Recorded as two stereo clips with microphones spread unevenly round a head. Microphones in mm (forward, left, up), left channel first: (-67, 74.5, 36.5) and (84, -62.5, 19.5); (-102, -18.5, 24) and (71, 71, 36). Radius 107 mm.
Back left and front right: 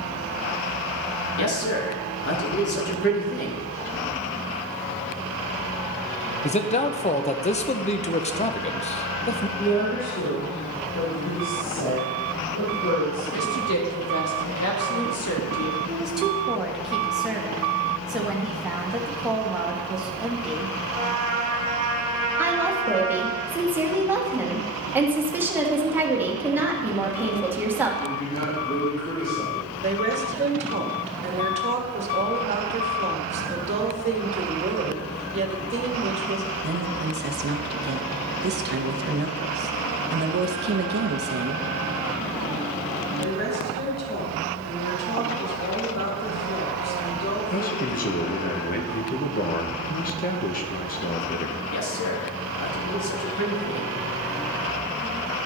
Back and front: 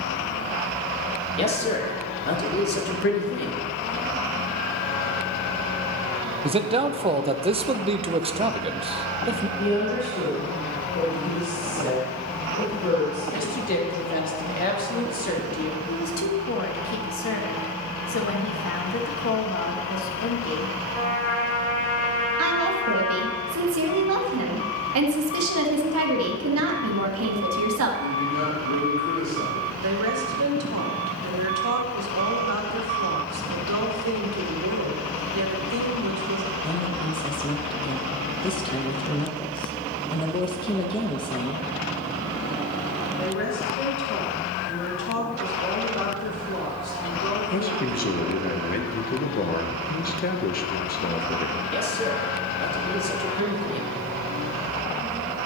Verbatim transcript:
Yes, sir. It is such a pretty thing. Is it doubtful that this would lead to extravagance? You understood what he said. Mister Dick professed an absolute certainty. He was too poor to keep a servant, so when he found that the coal log was empty, I love Thorby, sincerely love him, and suspicion of his integrity could not be more painful to yourself. You do not really criticize. They rested and talked, and their talk was all about their flocks, a dull thing to the world, yet a thing which was... Then the princess looked again, this time with her knuckles, and the voice came again, saying, They rested and talked, and their talk was all about their flocks, and dull things... This Pixelity then went into the barn and established himself there. Yes, sir. That is such a pretty thing.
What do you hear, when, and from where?
1.4 s a man speaking: 150° left, 1.6 m; by 3.6 s 165° right, 1.6 m
6.4 s a man speaking: 85° left, 0.7 m
9.6 s a woman speaking: 175° left, 3 m
13.3 s a woman speaking: 160° left, 1.9 m
15.9 s a woman speaking: 130° right, 1.2 m
20.9 s a trumpet: 175° left, 4 m
22.4 s a woman speaking: 40° left, 1.4 m
28.0 s a man speaking: 150° right, 3.5 m
29.8 s a woman speaking: 15° left, 1.5 m
36.6 s a woman speaking: 85° right, 0.8 m
43.2 s a woman speaking: 175° right, 3 m
47.5 s a man speaking: 175° right, 1.1 m
51.7 s a man speaking: 145° left, 2.0 m